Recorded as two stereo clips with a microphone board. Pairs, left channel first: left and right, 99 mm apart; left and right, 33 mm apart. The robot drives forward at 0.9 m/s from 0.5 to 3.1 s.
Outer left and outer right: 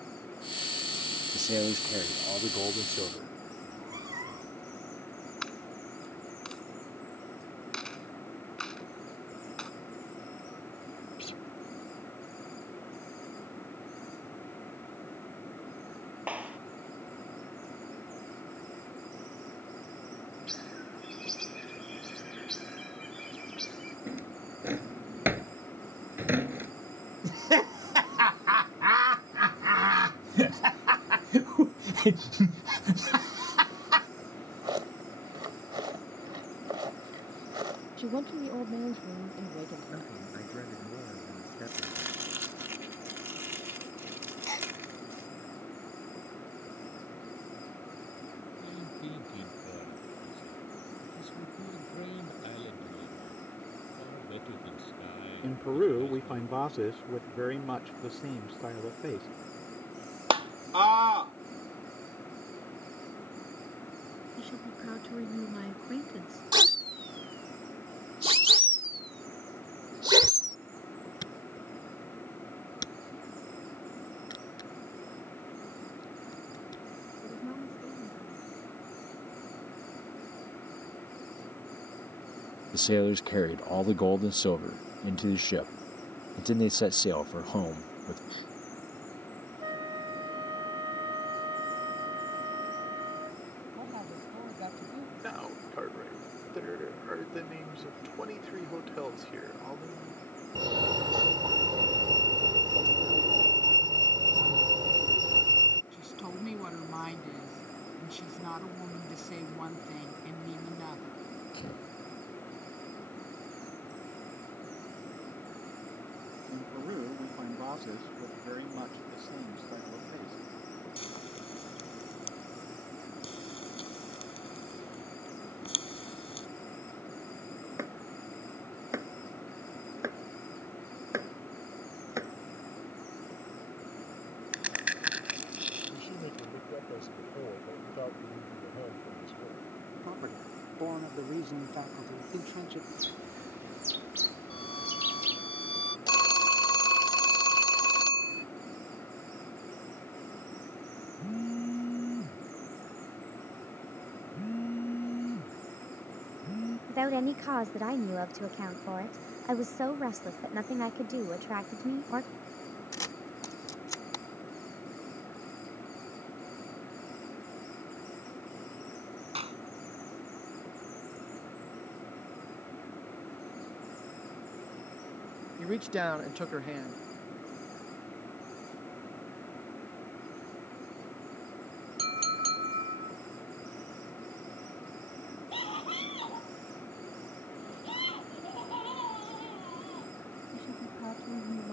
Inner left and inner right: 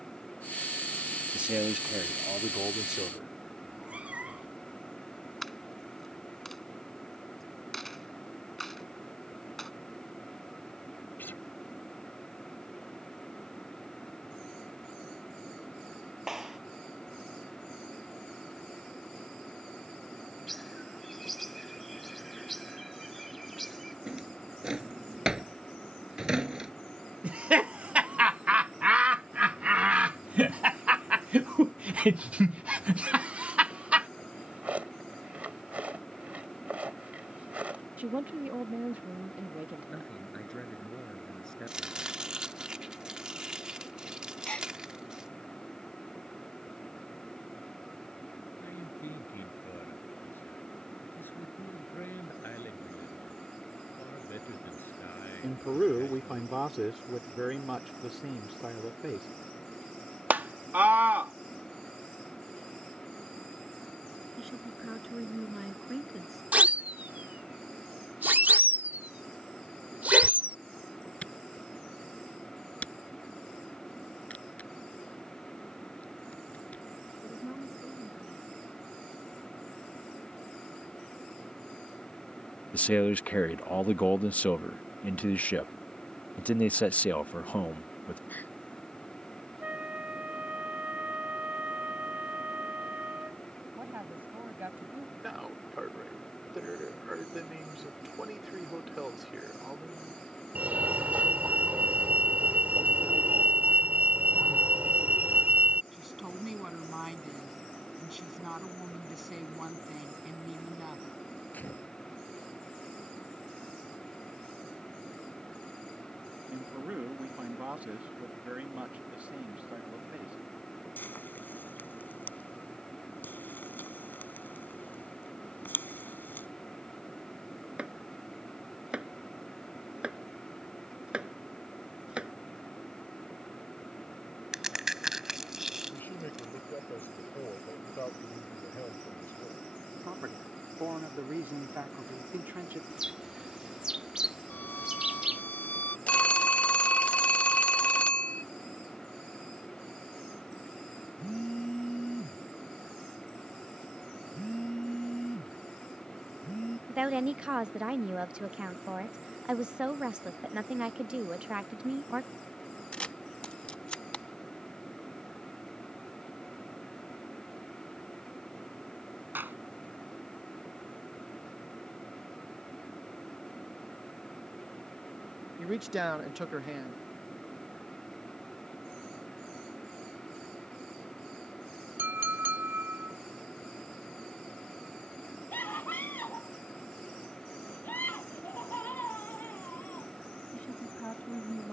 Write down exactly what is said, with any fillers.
The sailors carried all the gold and silver. She went from the old man's room and awakened nothing I dreaded more than the stepmother. In Peru, we find vases with very much the same style of face. Ah! I shall be proud to renew my acquaintance. The sailors carried all the gold and silver into the ship, and then they set sail for home with What has a story got to do with it? Now, Cartwright, there are the names of twenty-three hotels here, all in... She's told me what her mind is, and she's not a woman to say one thing and mean another. In Peru, we find vases with very much the same style of face. You seem to have looked up as before, but without removing your hand from his work. Property, born of the reasoning faculty, who trench it... Without any cause that I knew of to account for it, I was so restless that nothing I could do attracted me or... He reached down and took her hand. I shall be proud to renew my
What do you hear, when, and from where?
1.3 s a man speaking: 40° right (ahead or behind); by 3.5 s 20° right (ahead or behind)
3.6 s a cat meowing: 40° right (ahead or behind)
5.4 s a dropped coin: 5° left (ahead or behind)
11.2 s a guitar: 75° left (ahead or behind)
16.3 s a clap: 15° right (ahead or behind)
20.5 s a bird: 5° left (ahead or behind)
24.1 s a drawer: 20° right (ahead or behind)
27.2 s laughter: 35° right (ahead or behind)
34.2 s a drawer: 45° right (ahead or behind)
38.0 s a woman speaking: 50° right (ahead or behind)
39.9 s a man speaking: 20° left (ahead or behind)
41.7 s chopping: 25° right (ahead or behind)
44.5 s a gasp: 35° left (ahead or behind)
48.6 s a man speaking: 80° left
55.4 s a man speaking: centre (ahead or behind)
60.3 s a scream: 60° right (ahead or behind)
64.4 s a woman speaking: centre (ahead or behind)
66.5 s a siren: 50° right (ahead or behind); by 70.5 s 40° right (ahead or behind)
71.2 s a camera shutter: 45° left (ahead or behind)
77.2 s a woman speaking: 5° left (ahead or behind)
82.7 s a man speaking: 50° left (ahead or behind)
88.3 s a gasp: 60° left (ahead or behind)
89.6 s a flute: 50° right (ahead or behind)
93.8 s a woman speaking: 70° right (ahead or behind)
95.2 s a man speaking: 5° right (ahead or behind)
100.5 s a fire alarm: 50° right (ahead or behind)
105.9 s a woman speaking: 5° right (ahead or behind)
111.5 s a gunshot: 60° left (ahead or behind)
116.5 s a man speaking: 45° right (ahead or behind)
121.0 s frying: 75° left (ahead or behind)
127.8 s chopping: 30° right (ahead or behind)
134.5 s a crack: 15° right (ahead or behind)
135.9 s a man speaking: 75° left (ahead or behind)
140.0 s a man speaking: 75° right (ahead or behind)
142.9 s a bird: 25° right (ahead or behind)
144.5 s a violin: 65° left (ahead or behind)
146.1 s a phone ringing: 45° left (ahead or behind)
151.2 s a phone buzzing: 20° left (ahead or behind)
156.9 s a woman speaking: 30° right (ahead or behind)
162.9 s a camera shutter: 35° left (ahead or behind)
169.3 s a clap: 80° right
175.6 s a man speaking: 10° right (ahead or behind)
182.0 s a clink: 85° right
185.5 s a scream: 70° left (ahead or behind)
190.5 s a woman speaking: 55° left (ahead or behind)